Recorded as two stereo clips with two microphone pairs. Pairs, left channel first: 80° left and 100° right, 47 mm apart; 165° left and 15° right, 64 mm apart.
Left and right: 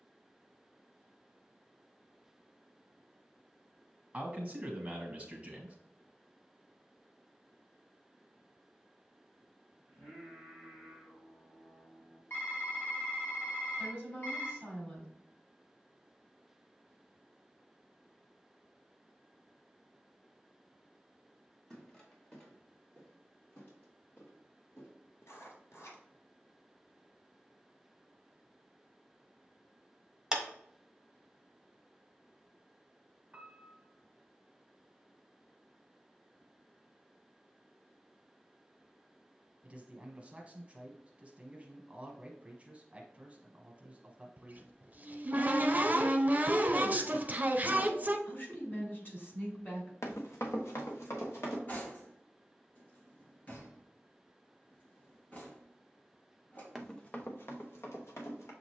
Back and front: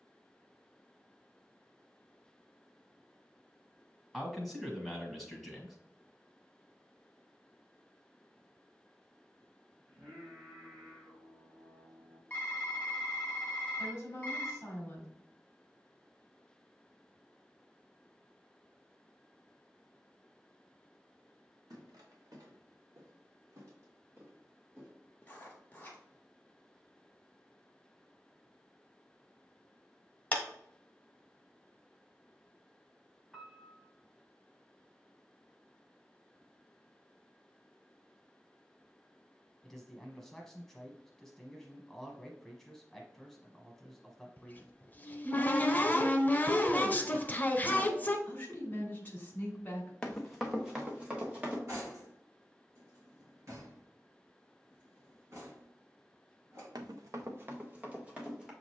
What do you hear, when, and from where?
4.1 s a man speaking: 80° right, 1.6 m
9.9 s singing: 5° left, 2.5 m
12.3 s typing on a keyboard: 105° left, 1.8 m
13.8 s a woman speaking: 115° left, 1.5 m
21.7 s footsteps: 5° left, 2.5 m; by 24.9 s 40° left, 3 m
25.2 s writing: 100° left, 1.2 m
30.3 s a clap: 155° right, 1.0 m
33.3 s a piano: 85° right, 0.8 m
39.6 s a man speaking: 110° right, 1.1 m
44.4 s a cupboard door: 140° right, 0.5 m
48.3 s a woman speaking: 110° left, 1.5 m
50.0 s running footsteps: 85° left, 0.8 m; by 51.6 s 50° left, 2.0 m
51.7 s cutlery clinking: 25° left, 2 m
56.8 s running footsteps: 15° right, 0.6 m; by 58.5 s 60° left, 2 m